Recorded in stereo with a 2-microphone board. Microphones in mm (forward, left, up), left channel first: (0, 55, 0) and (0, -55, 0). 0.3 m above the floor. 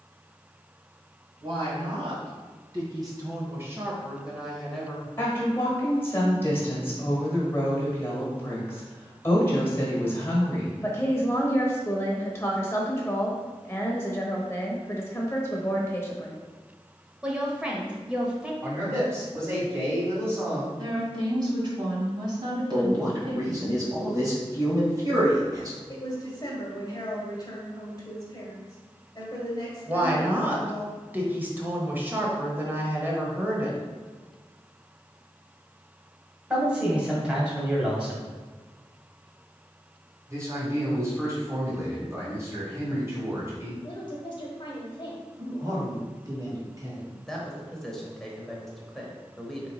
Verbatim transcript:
Why not? Dickie's tone was sharper than I had ever. After walking some distance over the road of yellow bricks, Ojo said he was hungry. But Katie's long year of schooling had taught her self-control, and, as a general thing, her discomforts were borne patiently. Well, your friend, your fa- On her lips was a gay little song. There are things which one must not For attempt what to fix. reason is all this human fury, Miss? It was December when Harold returned home to his parents, and for the next three Why weeks not? he walked. Dickie's tone was sharper than I had ever heard it. Come and see me sometimes when you're lonesome. This idea was first formulated by Mister Henry George in... Little did Mister Klein and think. Who are you? Demanded Ted. That was the position taken by Mister Clinton, the leader.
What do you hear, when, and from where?
1.4 s a woman speaking: 55° right (ahead or behind), 2.0 m; by 5.1 s 10° left (ahead or behind), 1.2 m
5.2 s a woman speaking: 20° left (ahead or behind), 1.5 m
10.8 s a woman speaking: 20° left (ahead or behind), 0.9 m
17.2 s a woman speaking: 10° right (ahead or behind), 0.9 m
18.6 s a man speaking: 25° right (ahead or behind), 2.0 m
20.8 s a woman speaking: 40° right (ahead or behind), 1.6 m
22.7 s a man speaking: 35° right (ahead or behind), 1.7 m
25.9 s a woman speaking: 35° left (ahead or behind), 1.5 m
29.9 s a woman speaking: 20° right (ahead or behind), 1.0 m
36.5 s a man speaking: 10° right (ahead or behind), 1.8 m
40.3 s a man speaking: 25° right (ahead or behind), 1.9 m
43.8 s a woman speaking: 45° left (ahead or behind), 1.4 m
45.4 s a man speaking: 35° right (ahead or behind), 1.6 m
47.3 s a man speaking: 5° left (ahead or behind), 0.9 m